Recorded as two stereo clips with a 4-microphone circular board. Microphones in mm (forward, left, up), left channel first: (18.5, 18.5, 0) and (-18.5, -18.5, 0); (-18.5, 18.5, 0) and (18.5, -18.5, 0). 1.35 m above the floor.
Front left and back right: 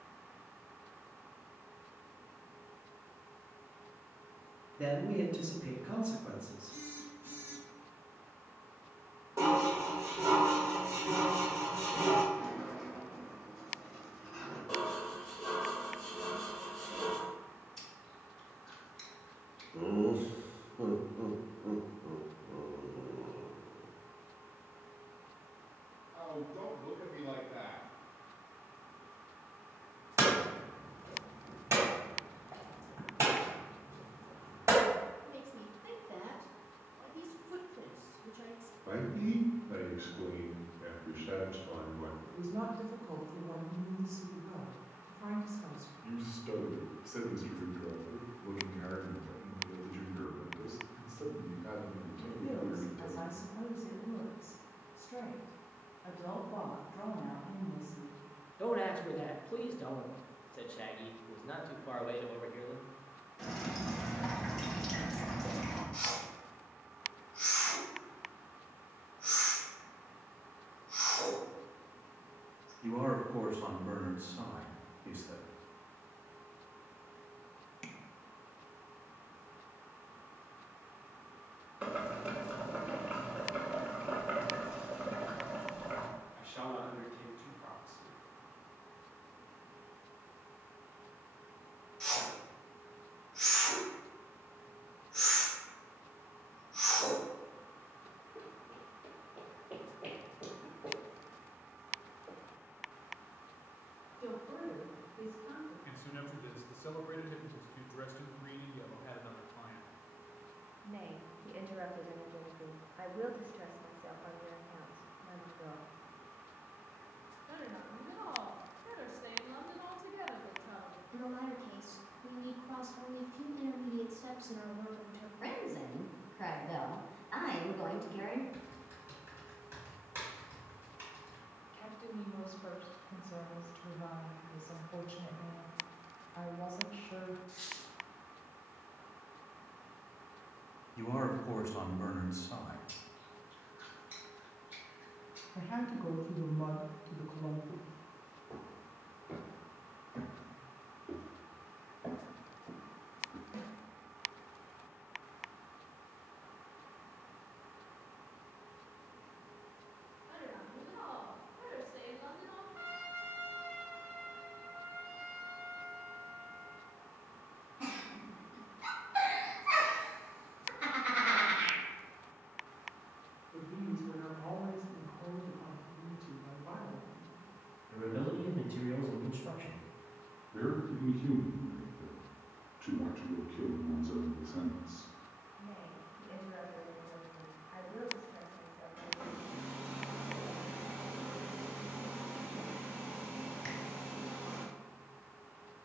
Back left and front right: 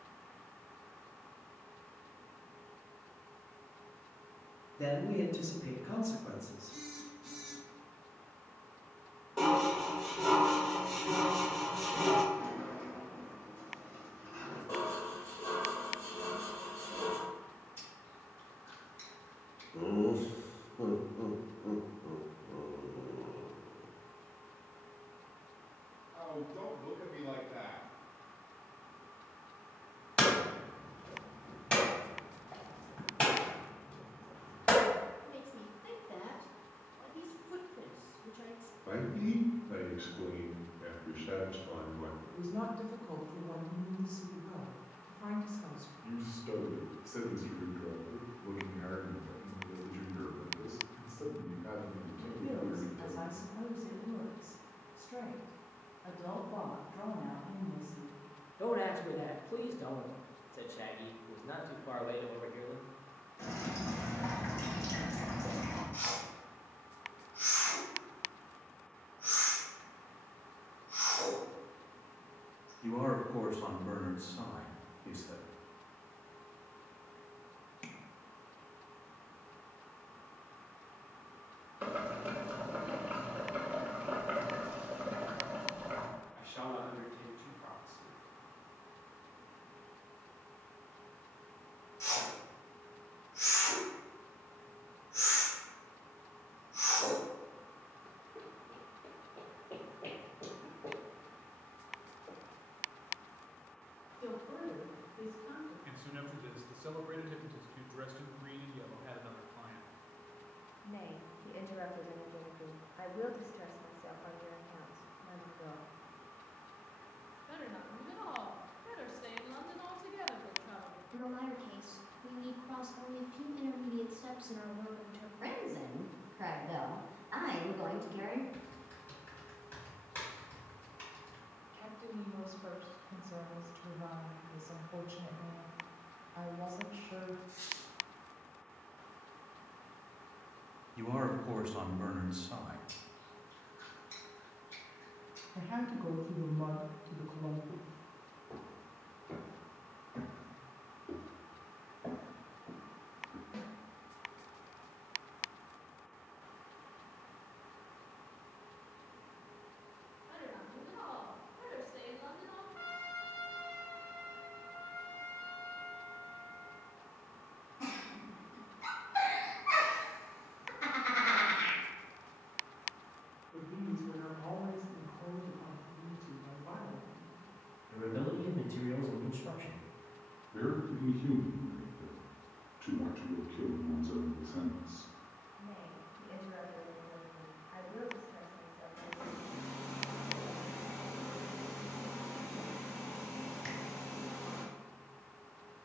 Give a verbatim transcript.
Then we anticipate consequences. Oh, don't look at me like that. Makes me think that are these footprints which I explained? Frankly, I exclaimed after satisfying my... It was not difficult for one who knew the city well to find his house. You stuttered, said Mister Hoopdriver, looking hard and threateningly at the junior apprentice, instead of having entertained a weird contempt. As I suppose it looks. Straight. A dull thought drawn out aimlessly. Don't answer me that, please don't, said Shaggy, who was not too far away to overhear them. You are, of course, on Bernard's side, he said. I shall not undertake to promise you. Still further, his confidence. And soon after this, the celebrated hypnotist, dressed in green and yellow, had another client. Nay, he interrupted energetically. I will distress myself on your account. Let him go. Better not move at all. Better stay in London altogether, Bertrand. In the latter case, we need cross only a few intermediate steps in our work of inter- Renzen, cried Belle. I am going to carry... Captain Nemo's first concern was to revive this unfortunate man. I wasn't sure... You are, of course, on Bernard's side. I had to go through the mud to the Columbia. Better not move at all. Better stay in London all... But these were not always imposed upon community by violence. Durability of materials and construction. Very inhuman, I think, to actually go killing one's own lieutenants. Nay, he interrupted energetically. I will distress myself on your account.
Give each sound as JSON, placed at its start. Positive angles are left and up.
{"t": 4.8, "sound": "a man speaking", "azimuth_deg": 160, "distance_m": 1.2}
{"t": 6.7, "sound": "a phone buzzing", "azimuth_deg": -135, "distance_m": 1.5}
{"t": 9.4, "sound": "dishes clattering", "azimuth_deg": -140, "distance_m": 1.0}
{"t": 12.3, "sound": "a sliding door", "azimuth_deg": 135, "distance_m": 1.5}
{"t": 14.7, "sound": "dishes clattering", "azimuth_deg": 130, "distance_m": 1.2}
{"t": 17.8, "sound": "chewing", "azimuth_deg": 130, "distance_m": 1.2}
{"t": 19.7, "sound": "laughter", "azimuth_deg": 175, "distance_m": 0.6}
{"t": 26.1, "sound": "a man speaking", "azimuth_deg": -165, "distance_m": 1.0}
{"t": 30.2, "sound": "hammering", "azimuth_deg": -155, "distance_m": 1.3}
{"t": 35.3, "sound": "a woman speaking", "azimuth_deg": -170, "distance_m": 0.9}
{"t": 38.9, "sound": "a man speaking", "azimuth_deg": -165, "distance_m": 1.0}
{"t": 42.2, "sound": "a woman speaking", "azimuth_deg": -155, "distance_m": 1.1}
{"t": 46.0, "sound": "a man speaking", "azimuth_deg": 140, "distance_m": 1.7}
{"t": 52.2, "sound": "a woman speaking", "azimuth_deg": 90, "distance_m": 0.7}
{"t": 58.6, "sound": "a man speaking", "azimuth_deg": 110, "distance_m": 0.6}
{"t": 63.4, "sound": "dripping", "azimuth_deg": 135, "distance_m": 0.9}
{"t": 65.9, "sound": "a whoosh", "azimuth_deg": 115, "distance_m": 1.6}
{"t": 72.8, "sound": "a man speaking", "azimuth_deg": 180, "distance_m": 1.1}
{"t": 77.8, "sound": "tapping", "azimuth_deg": 120, "distance_m": 0.5}
{"t": 81.8, "sound": "boiling", "azimuth_deg": -80, "distance_m": 0.9}
{"t": 86.3, "sound": "a man speaking", "azimuth_deg": 165, "distance_m": 1.8}
{"t": 92.0, "sound": "a whoosh", "azimuth_deg": 125, "distance_m": 0.8}
{"t": 98.0, "sound": "running footsteps", "azimuth_deg": -165, "distance_m": 1.6}
{"t": 104.2, "sound": "a woman speaking", "azimuth_deg": -175, "distance_m": 1.4}
{"t": 105.8, "sound": "a man speaking", "azimuth_deg": 15, "distance_m": 0.6}
{"t": 110.8, "sound": "a woman speaking", "azimuth_deg": 175, "distance_m": 0.5}
{"t": 117.5, "sound": "a woman speaking", "azimuth_deg": -150, "distance_m": 0.6}
{"t": 121.1, "sound": "a woman speaking", "azimuth_deg": -110, "distance_m": 0.8}
{"t": 125.4, "sound": "a woman speaking", "azimuth_deg": -20, "distance_m": 0.6}
{"t": 128.5, "sound": "typing on a keyboard", "azimuth_deg": -175, "distance_m": 1.5}
{"t": 131.7, "sound": "a woman speaking", "azimuth_deg": 0, "distance_m": 0.7}
{"t": 137.5, "sound": "a squeak", "azimuth_deg": 120, "distance_m": 1.6}
{"t": 141.0, "sound": "a man speaking", "azimuth_deg": 30, "distance_m": 0.5}
{"t": 142.9, "sound": "chewing", "azimuth_deg": 170, "distance_m": 1.6}
{"t": 145.6, "sound": "a woman speaking", "azimuth_deg": 0, "distance_m": 0.7}
{"t": 147.7, "sound": "footsteps", "azimuth_deg": -85, "distance_m": 1.4}
{"t": 153.5, "sound": "a snare drum", "azimuth_deg": -145, "distance_m": 0.7}
{"t": 160.3, "sound": "a woman speaking", "azimuth_deg": 180, "distance_m": 1.6}
{"t": 162.8, "sound": "a trumpet", "azimuth_deg": 180, "distance_m": 1.0}
{"t": 167.8, "sound": "a giggle", "azimuth_deg": 165, "distance_m": 1.6}
{"t": 173.5, "sound": "a woman speaking", "azimuth_deg": 150, "distance_m": 1.5}
{"t": 177.9, "sound": "a man speaking", "azimuth_deg": 170, "distance_m": 1.9}
{"t": 180.5, "sound": "a man speaking", "azimuth_deg": 165, "distance_m": 1.3}
{"t": 185.6, "sound": "a woman speaking", "azimuth_deg": 100, "distance_m": 0.9}
{"t": 189.0, "sound": "a hair dryer", "azimuth_deg": 175, "distance_m": 0.8}
{"t": 193.7, "sound": "tapping", "azimuth_deg": 90, "distance_m": 1.0}